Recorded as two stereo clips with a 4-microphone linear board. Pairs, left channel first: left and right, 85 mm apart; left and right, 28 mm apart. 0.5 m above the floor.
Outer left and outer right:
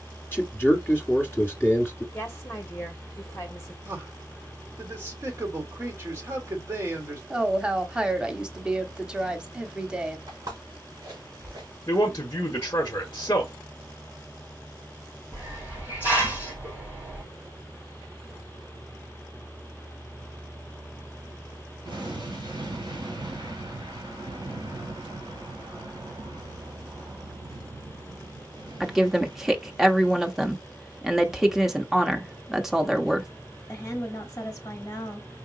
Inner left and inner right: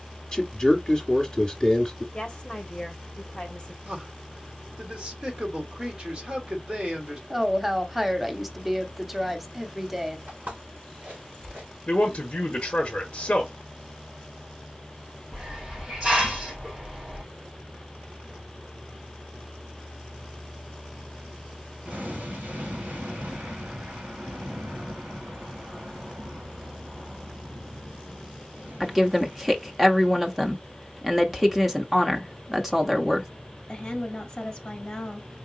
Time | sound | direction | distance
0.3 | a man speaking | 25° left (ahead or behind) | 1.4 m
2.1 | a woman speaking | 30° left (ahead or behind) | 1.9 m
3.8 | a man speaking | 30° right (ahead or behind) | 1.7 m
7.3 | a woman speaking | 10° right (ahead or behind) | 0.9 m
10.3 | footsteps | 45° right (ahead or behind) | 3.5 m
11.9 | a man speaking | 35° left (ahead or behind) | 1.0 m
15.3 | a hiss | 25° right (ahead or behind) | 3 m
21.9 | an explosion | 60° right (ahead or behind) | 2.5 m
28.8 | a woman speaking | 5° right (ahead or behind) | 0.9 m
33.7 | a woman speaking | 30° left (ahead or behind) | 1.2 m